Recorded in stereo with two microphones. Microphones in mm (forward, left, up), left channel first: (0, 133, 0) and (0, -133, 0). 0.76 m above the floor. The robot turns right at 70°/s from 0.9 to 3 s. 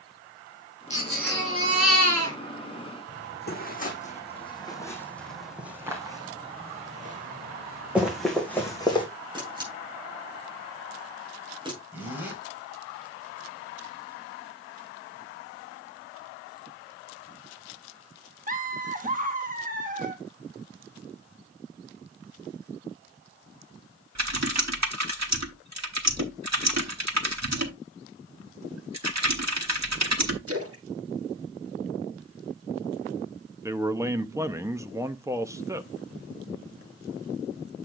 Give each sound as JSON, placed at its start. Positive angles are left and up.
{"t": 0.9, "sound": "a baby crying", "azimuth_deg": -15, "distance_m": 3.5}
{"t": 3.1, "sound": "footsteps", "side_deg": 40, "distance_m": 3.0}
{"t": 8.0, "sound": "running footsteps", "side_deg": -5, "distance_m": 3.0}
{"t": 9.3, "sound": "a camera shutter", "side_deg": -15, "distance_m": 6.0}
{"t": 11.9, "sound": "a zipper", "side_deg": -5, "distance_m": 4.0}
{"t": 18.5, "sound": "laughter", "side_deg": -30, "distance_m": 0.9}
{"t": 24.1, "sound": "typing on a keyboard", "side_deg": -80, "distance_m": 1.4}
{"t": 30.5, "sound": "a splash", "side_deg": -60, "distance_m": 1.5}
{"t": 33.6, "sound": "a man speaking", "side_deg": -10, "distance_m": 0.6}